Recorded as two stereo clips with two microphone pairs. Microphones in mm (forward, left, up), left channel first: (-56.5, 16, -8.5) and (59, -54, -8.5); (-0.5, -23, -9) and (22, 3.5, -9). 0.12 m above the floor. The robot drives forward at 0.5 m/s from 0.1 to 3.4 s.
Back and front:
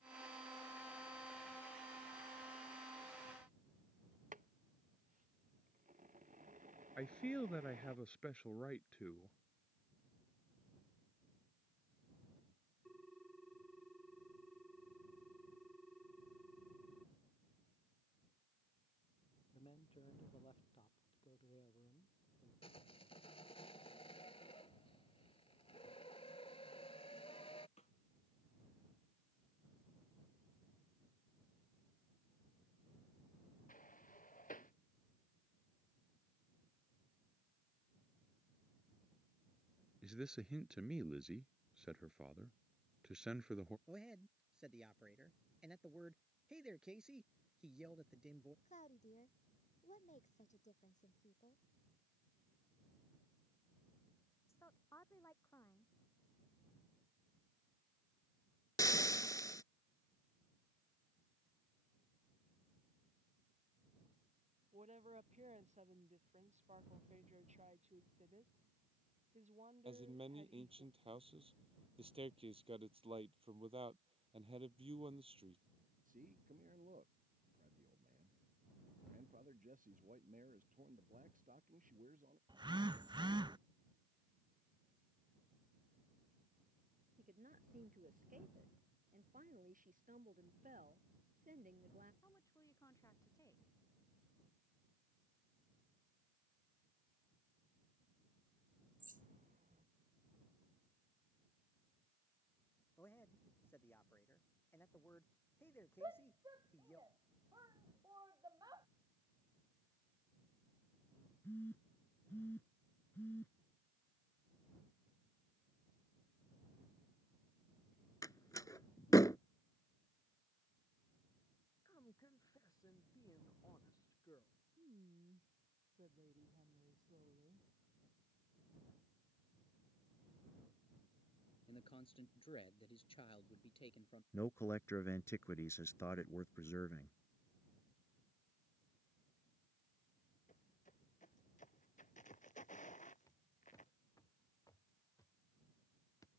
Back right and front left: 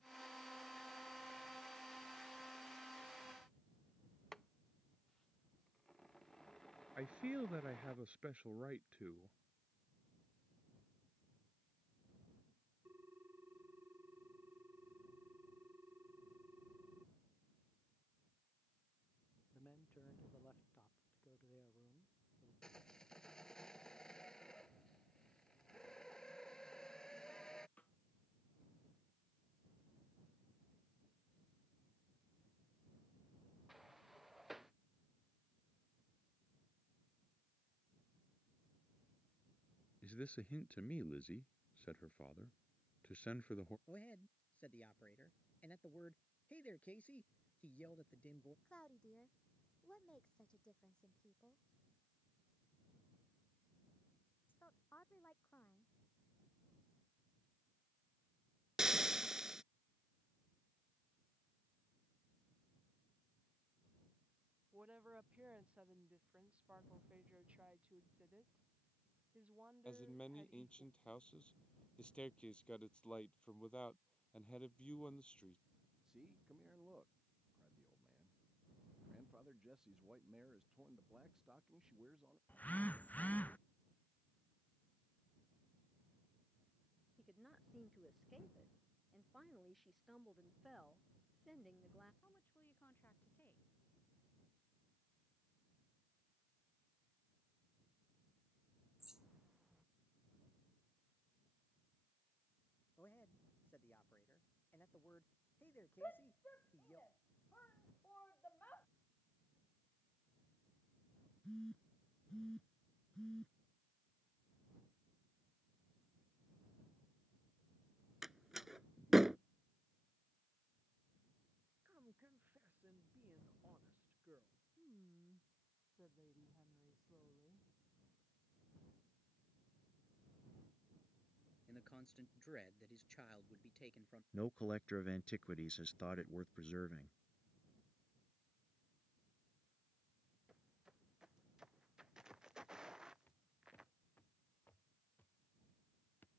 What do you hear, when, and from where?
4.3 s boiling: 50° right
7.0 s a man speaking: 70° left
12.8 s a ringtone: 60° left
19.5 s a man speaking: 165° right
22.6 s sawing: 170° left
27.8 s a snare drum: 175° right
33.7 s a sliding door: 140° left
40.0 s a man speaking: 115° right
43.9 s a man speaking: 115° right
48.6 s a woman speaking: 175° left
54.5 s a woman speaking: 140° right
58.8 s frying: 110° left
64.7 s a woman speaking: straight ahead
69.8 s a man speaking: 70° right
76.0 s a man speaking: 20° right
82.5 s a phone buzzing: 90° right
87.2 s a woman speaking: 35° right
92.2 s a woman speaking: 145° right
99.0 s a bird: 20° right
103.0 s a man speaking: 135° right
106.0 s a shout: 90° right
111.4 s a phone buzzing: 160° right
118.2 s a door slam: 120° left
121.8 s a woman speaking: 85° left
124.8 s a woman speaking: 30° right
131.7 s a man speaking: 165° left
134.3 s a man speaking: 155° right
140.5 s footsteps: 125° left
143.3 s footsteps: 145° right